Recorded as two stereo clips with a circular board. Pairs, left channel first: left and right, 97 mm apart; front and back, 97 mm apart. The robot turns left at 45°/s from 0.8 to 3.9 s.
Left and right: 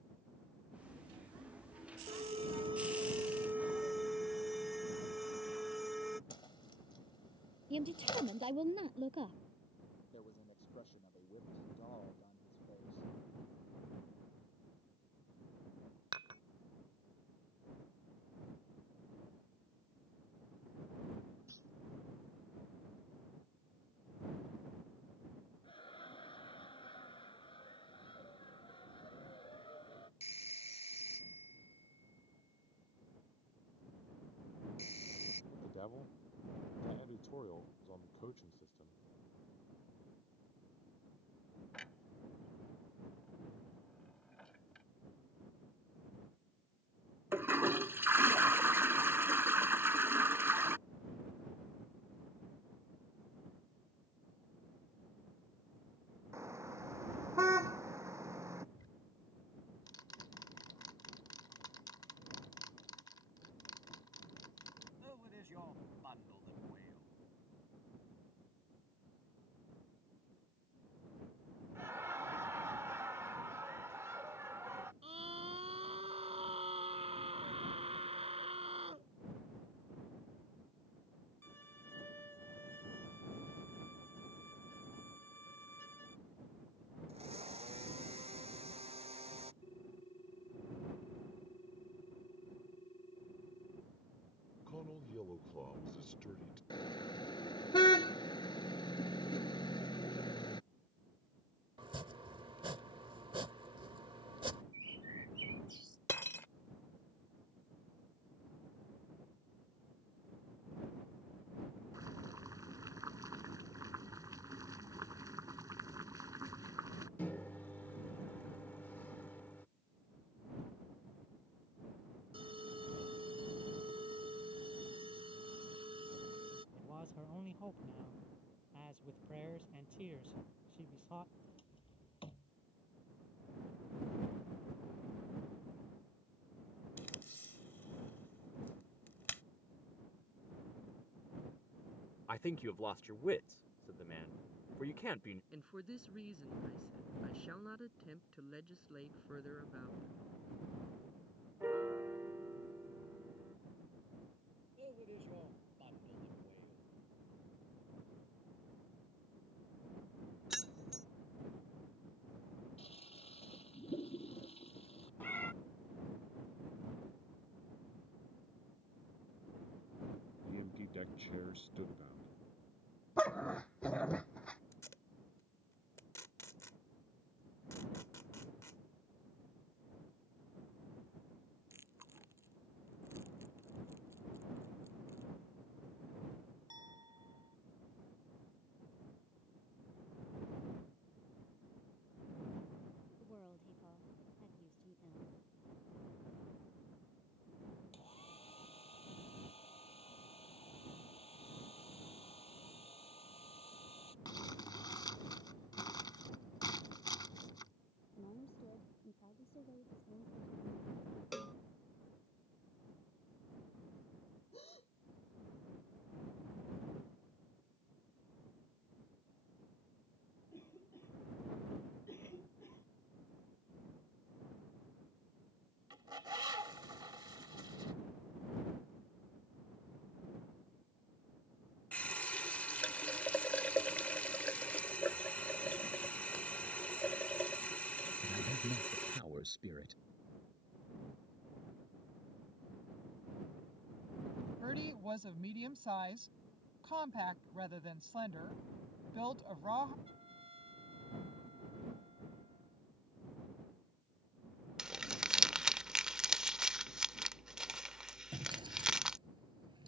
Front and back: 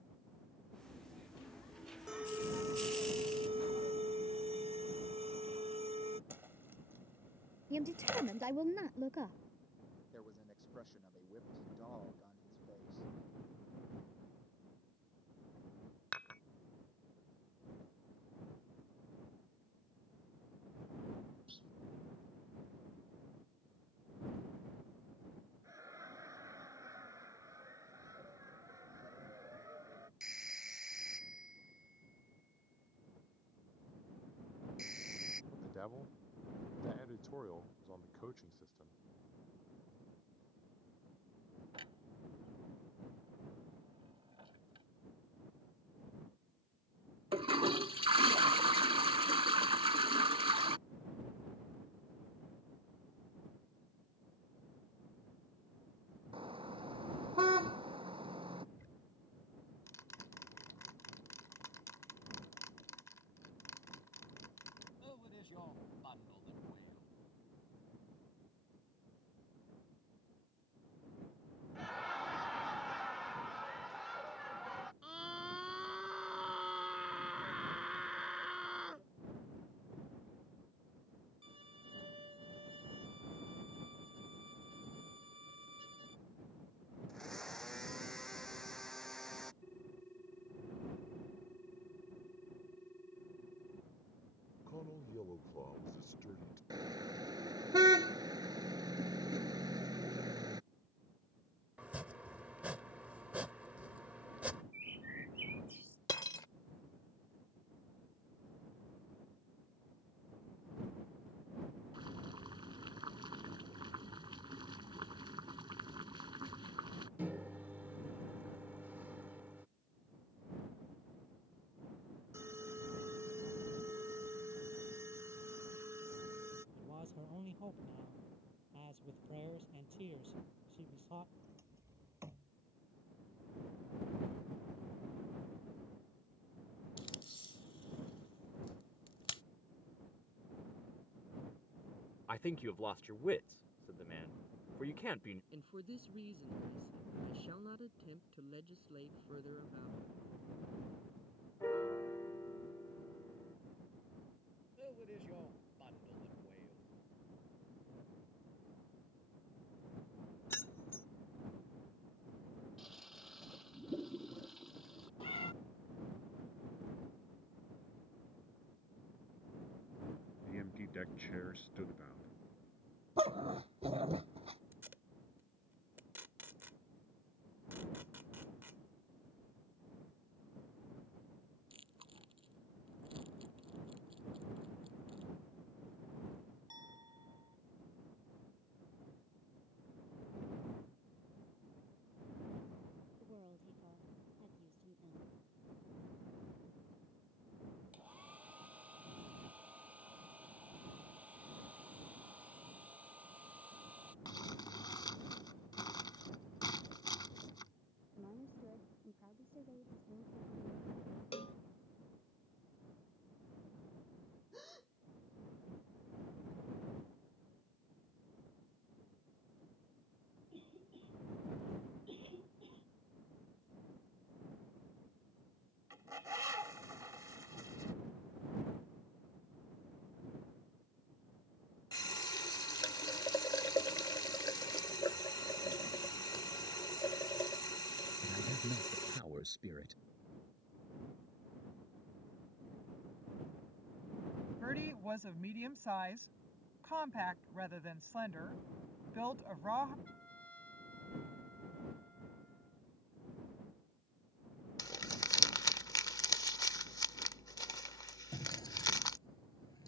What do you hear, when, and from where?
2.1 s an alarm: 95° right; by 6.2 s straight behind
6.3 s a whoosh: 115° left
7.7 s a woman speaking: 120° right
10.1 s a man speaking: 90° left
16.1 s dishes clattering: 75° right
21.5 s a clunk: 150° right
25.6 s laughter: 120° left
30.2 s a phone ringing: 95° left
35.5 s a man speaking: 85° left
41.7 s a clunk: 170° left
47.3 s a toilet flushing: 155° right
56.3 s a car horn: 150° right
58.8 s ticking: 50° left
65.0 s a man speaking: 25° right
71.8 s laughter: 95° right
75.0 s a scream: 100° right
81.4 s a violin: 160° left
87.1 s a blender: 85° right
89.6 s a ringtone: 70° left
94.7 s a man speaking: 15° left
96.7 s a car horn: 130° left
101.8 s chopping: 105° right
104.7 s a bird: 115° right
106.1 s cutlery clinking: 30° left
111.9 s boiling: 145° right
117.2 s a microwave: 135° left
122.3 s an alarm: 120° right
126.8 s a man speaking: 170° right
131.3 s a sliding door: 120° left
137.0 s tape being pulled: 20° left
142.3 s a man speaking: 50° left
145.5 s a woman speaking: 170° right
151.6 s a piano: 40° right
154.8 s a man speaking: 100° right
160.5 s keys jangling: 10° right
162.8 s a toilet flushing: 95° left
165.2 s a cat meowing: 20° left
170.4 s a man speaking: 75° right
173.2 s a dog barking: 170° left
174.7 s tape being pulled: 130° left
181.7 s chewing: 155° right
186.7 s a clink: 135° right
193.2 s a woman speaking: 170° left
197.9 s a hair dryer: 105° left
204.2 s crumpling: 45° left
208.2 s a woman speaking: 110° left
211.3 s a cowbell: straight ahead
214.5 s a gasp: 90° left
220.5 s a cough: 155° left
225.9 s a bird: 130° right
231.9 s a running tap: 20° left
238.2 s a man speaking: 135° right
244.6 s a woman speaking: 115° right
250.1 s a trumpet: 75° right
254.8 s crumpling: 10° right
258.3 s a drawer: 50° right